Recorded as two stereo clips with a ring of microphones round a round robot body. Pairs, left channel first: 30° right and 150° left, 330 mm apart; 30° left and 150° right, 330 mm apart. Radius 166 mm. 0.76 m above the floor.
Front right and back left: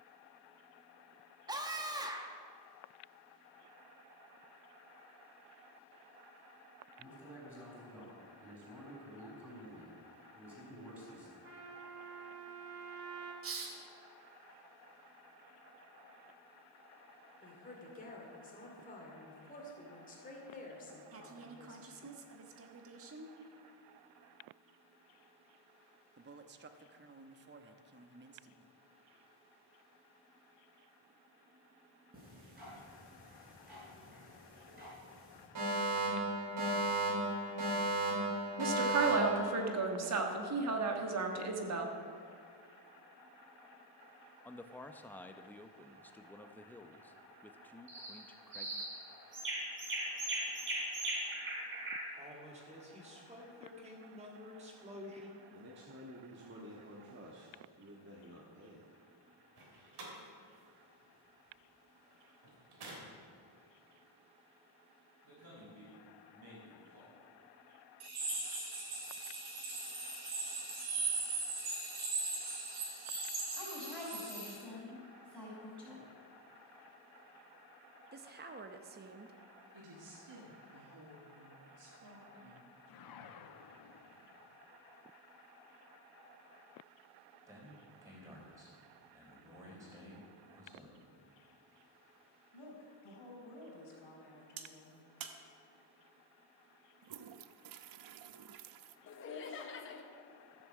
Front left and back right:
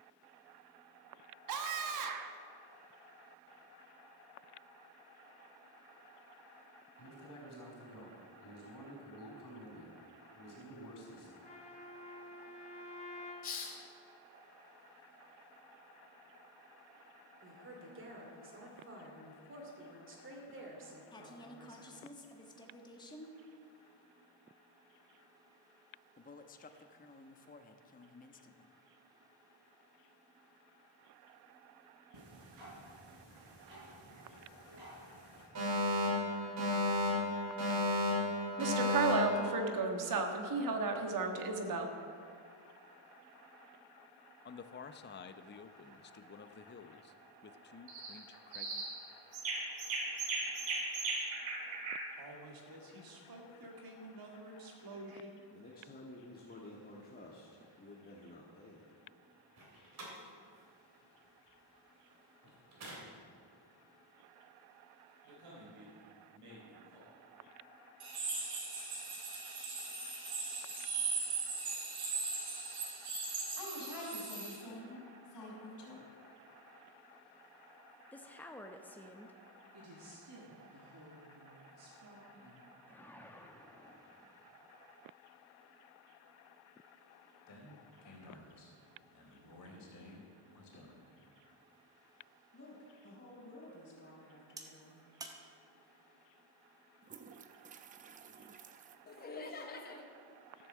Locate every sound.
1.5 s a scream: 135° right, 1.2 m
7.0 s a man speaking: 65° left, 4.5 m
11.4 s a trumpet: 100° left, 2.5 m
13.4 s a hiss: 95° left, 1.6 m
17.4 s a woman speaking: 95° right, 2.5 m
21.1 s a woman speaking: 105° left, 1.5 m
26.2 s a man speaking: 95° left, 0.8 m
32.1 s ticking: 145° right, 5.5 m
35.5 s a fire alarm: 175° left, 5 m
38.6 s a woman speaking: 170° right, 1.4 m
44.5 s a man speaking: 50° left, 0.6 m
47.9 s a bird: 155° right, 3 m
52.2 s a man speaking: 140° right, 2 m
55.5 s a man speaking: 95° left, 1.2 m
59.6 s a door slam: 165° left, 3 m
65.2 s a man speaking: 160° right, 5 m
68.0 s a drill: 170° left, 4 m
73.6 s a woman speaking: 55° left, 4 m
78.1 s a woman speaking: 110° left, 0.7 m
79.7 s a woman speaking: 170° left, 1.7 m
82.9 s a whoosh: 55° right, 0.7 m
87.5 s a man speaking: 70° left, 4 m
92.5 s a woman speaking: 25° right, 4 m
94.6 s a crack: 130° left, 1.0 m
97.0 s a toilet flushing: 145° left, 0.6 m
99.1 s laughter: 10° right, 0.9 m